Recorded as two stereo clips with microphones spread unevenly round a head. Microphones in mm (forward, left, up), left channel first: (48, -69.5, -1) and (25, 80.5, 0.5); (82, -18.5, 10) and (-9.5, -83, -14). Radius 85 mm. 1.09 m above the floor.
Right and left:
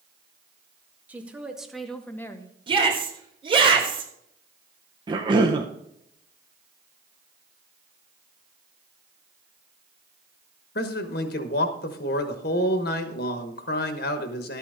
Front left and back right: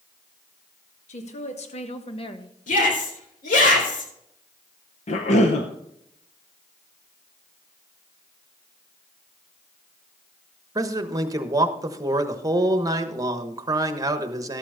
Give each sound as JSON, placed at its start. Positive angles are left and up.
{"t": 1.1, "sound": "a woman speaking", "azimuth_deg": 20, "distance_m": 2.0}
{"t": 2.7, "sound": "a shout", "azimuth_deg": 45, "distance_m": 3.5}
{"t": 5.1, "sound": "a cough", "azimuth_deg": 50, "distance_m": 0.9}
{"t": 10.8, "sound": "a man speaking", "azimuth_deg": -95, "distance_m": 1.3}